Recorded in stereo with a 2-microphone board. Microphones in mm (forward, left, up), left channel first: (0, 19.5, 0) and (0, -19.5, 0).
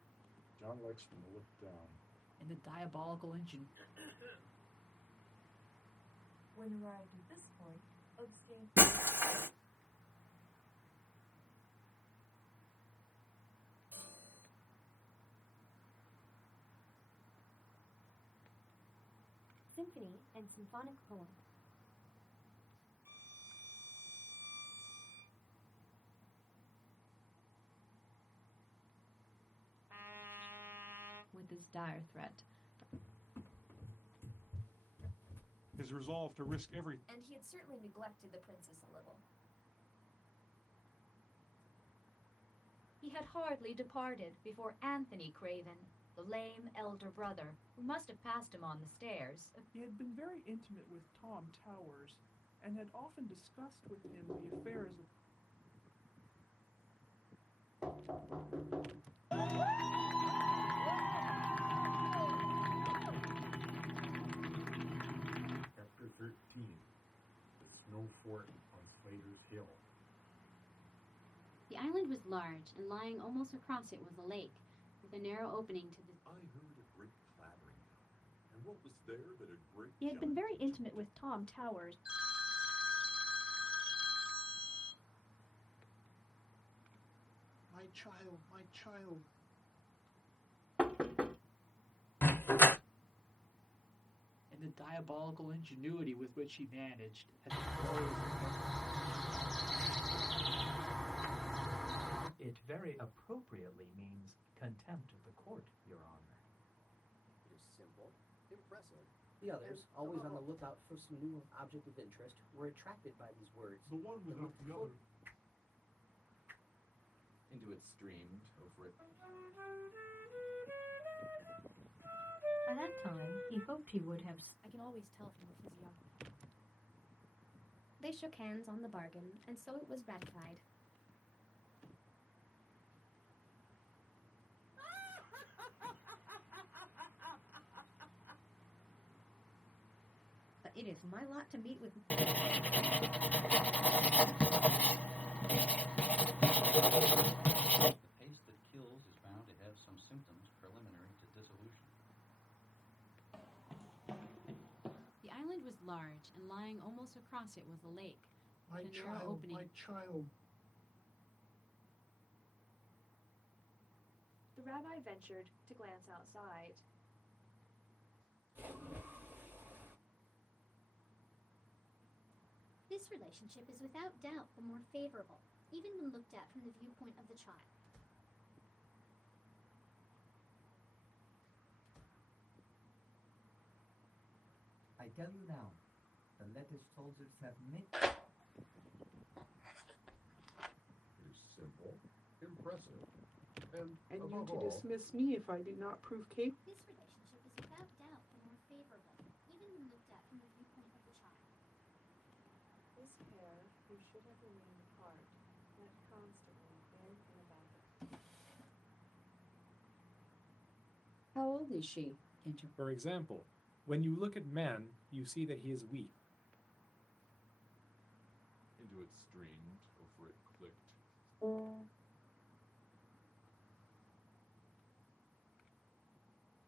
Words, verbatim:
John Lexman looked down. In the diabolical engine. When arrived at this point, Oakskin... Symphony and Symphonic Poem. With this dire threat. His resolve to risk every... And he had certainly neglected the princess a little. He had hardly departed before Anthony Craven, the lame elder brother, who must have passed him on the stairs. He had been very intimate with Tom Towers, and had often discussed with him the affairs of... thirteen, the snow fort on Slater's Hill. The island was large, and lying almost across it was a lake, with a narrow opening to the... I heard a great clattering, and what was there but a great... He had been very intimate with Tom Towers. My child, my child. The diabolical ingenuity with which he managed at the close. It very appropriately means contempt of the court, Your Honor. It is simple, impressive. The others, always on the lookout for some new object of interest, were attracted by these words. The one without the other. Into it streamed over it. By that time, he hoped he would have... I can always tell from the physiognomy. They shook hands on the bargain, and so it was ratified. But it is my lot to meet with... The paste that kills is bound to have some symptoms preliminary to dissolution. The island was large, and lying almost across it was a lake. My child, opening. my child. The rabbi ventured to glance outside. This relationship is without doubt the more favorable, even when looked at from the viewpoint of the child. I tell you now, the lettuce soldiers have met. It is simple, impressive, and And you to all, dismiss me if I did not prove capable. This relationship is without doubt the more favorable, even when looked at from the viewpoint of the child. This pair, who should have remained apart, met constantly in and about her. How old is she? Inter- For example, when you look at man, you see that he is weak. Into it streamed, over it clicked.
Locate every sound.
0.6 s a man speaking: 25° left (ahead or behind), 1.1 m
2.4 s a man speaking: 5° right (ahead or behind), 0.7 m
3.8 s throat clearing: 65° right (ahead or behind), 2 m
6.5 s a woman speaking: 60° right (ahead or behind), 2.5 m
8.8 s breaking glass: 70° right (ahead or behind), 1.7 m
13.9 s a chime: 55° right (ahead or behind), 2.5 m
19.7 s a woman speaking: 40° right (ahead or behind), 0.9 m
23.1 s a violin: 70° right (ahead or behind), 2.5 m
29.9 s a trumpet: 50° right (ahead or behind), 0.8 m
31.3 s a woman speaking: 25° left (ahead or behind), 0.7 m
32.9 s a cupboard door: 60° left (ahead or behind), 0.7 m
35.8 s a man speaking: 20° right (ahead or behind), 0.7 m
37.1 s a woman speaking: centre (ahead or behind), 1.5 m
43.0 s a woman speaking: 20° left (ahead or behind), 1.1 m
49.7 s a woman speaking: 5° left (ahead or behind), 0.7 m
54.0 s knocking: 25° right (ahead or behind), 0.6 m
59.3 s a clap: 25° left (ahead or behind), 0.6 m
65.8 s a man speaking: 60° right (ahead or behind), 2.5 m
71.7 s a woman speaking: 25° right (ahead or behind), 1.0 m
76.2 s a man speaking: 10° left (ahead or behind), 1.4 m
80.0 s a woman speaking: 20° left (ahead or behind), 0.7 m
82.0 s a phone ringing: 30° right (ahead or behind), 0.7 m
87.7 s a man speaking: 15° left (ahead or behind), 0.8 m
90.8 s knocking: 30° right (ahead or behind), 0.8 m
92.2 s a dog barking: 55° left (ahead or behind), 0.7 m
94.5 s a man speaking: 20° right (ahead or behind), 0.9 m
97.5 s a bird: 10° left (ahead or behind), 1.6 m
102.4 s a man speaking: 25° right (ahead or behind), 1.4 m
107.5 s a man speaking: 10° left (ahead or behind), 1.2 m
109.4 s a man speaking: 50° right (ahead or behind), 1.5 m
113.9 s a man speaking: 45° right (ahead or behind), 2.5 m
115.2 s a whoosh: 55° right (ahead or behind), 0.7 m
117.5 s a man speaking: 45° right (ahead or behind), 1.9 m
119.0 s a flute: 55° right (ahead or behind), 1.5 m
122.7 s a woman speaking: 40° right (ahead or behind), 1.9 m
124.6 s a woman speaking: 5° left (ahead or behind), 0.8 m
128.0 s a woman speaking: centre (ahead or behind), 1.0 m
134.8 s laughter: 55° right (ahead or behind), 1.9 m
140.6 s a woman speaking: 25° right (ahead or behind), 0.7 m
142.1 s writing: 35° left (ahead or behind), 0.5 m
148.0 s a man speaking: 35° left (ahead or behind), 1.4 m
153.3 s footsteps: 5° left (ahead or behind), 0.7 m; by 155.1 s 25° right (ahead or behind), 0.7 m
155.2 s a woman speaking: centre (ahead or behind), 0.7 m
158.7 s a man speaking: 10° right (ahead or behind), 1.2 m
164.6 s a woman speaking: 30° right (ahead or behind), 1.1 m
168.6 s a splash: 65° right (ahead or behind), 2 m
172.9 s a woman speaking: 20° right (ahead or behind), 1.1 m
185.0 s a man speaking: 50° right (ahead or behind), 2.5 m
187.9 s tearing paper: 10° right (ahead or behind), 0.6 m
191.2 s a man speaking: 45° right (ahead or behind), 2.5 m
194.1 s a woman speaking: 30° right (ahead or behind), 1.1 m
196.7 s a woman speaking: 5° left (ahead or behind), 1.4 m
202.9 s a woman speaking: 60° right (ahead or behind), 2 m
208.0 s a drawer: 10° left (ahead or behind), 0.8 m
211.3 s a woman speaking: 15° left (ahead or behind), 1.0 m
212.8 s a man speaking: 5° right (ahead or behind), 0.6 m
218.8 s a man speaking: 25° right (ahead or behind), 1.1 m
221.4 s a piano: 35° left (ahead or behind), 1.6 m